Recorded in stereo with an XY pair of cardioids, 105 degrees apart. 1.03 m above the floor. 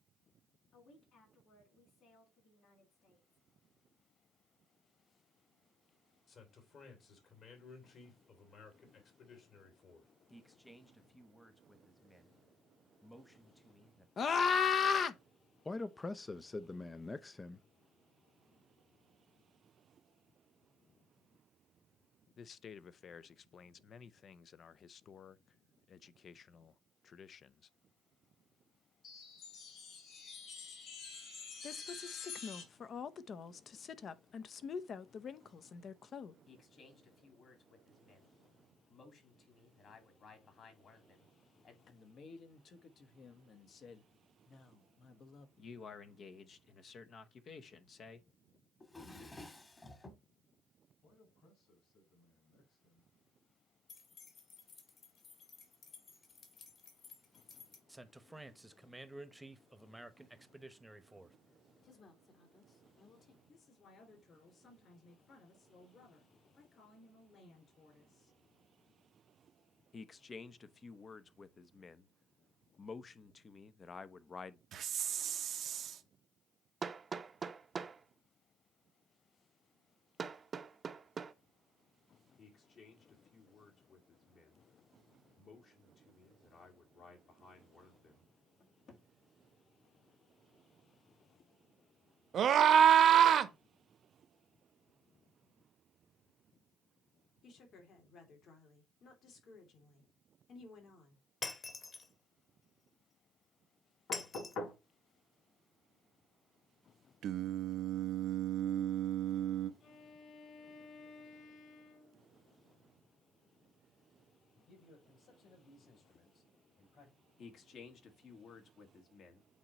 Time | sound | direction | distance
0.7 | a woman speaking | 60° left | 5.5 m
6.3 | a man speaking | 60° left | 2.5 m
10.3 | a man speaking | 5° left | 1.2 m
14.2 | a scream | 50° left | 0.7 m
15.7 | a man speaking | 25° left | 0.5 m
22.4 | a man speaking | 50° left | 0.5 m
29.0 | a chime | 65° left | 3.5 m
31.6 | a woman speaking | 55° left | 0.7 m
36.5 | a man speaking | 50° left | 2.5 m
41.9 | a man speaking | 55° left | 1.1 m
45.6 | a man speaking | 55° left | 0.9 m
48.8 | a drawer | 25° left | 1.5 m
51.0 | a man speaking | 65° left | 5 m
53.9 | keys jangling | 55° left | 2.5 m
57.9 | a man speaking | 5° right | 1.0 m
61.8 | a woman speaking | 55° left | 2 m
63.5 | a woman speaking | 50° left | 3 m
69.9 | a man speaking | 40° left | 0.7 m
74.7 | a hiss | 60° right | 0.9 m
76.8 | hammering | 35° right | 0.8 m
82.4 | a man speaking | 60° left | 2 m
88.6 | a cupboard door | 60° left | 1.6 m
92.3 | a scream | 55° right | 1.1 m
97.4 | a woman speaking | 65° left | 2.5 m
101.4 | breaking glass | 40° left | 1.6 m
104.1 | knocking | 60° left | 5.5 m
107.2 | singing | 70° right | 0.7 m
109.8 | a violin | 50° left | 2.5 m
114.6 | a man speaking | 60° left | 5.5 m
117.4 | a man speaking | 65° left | 1.8 m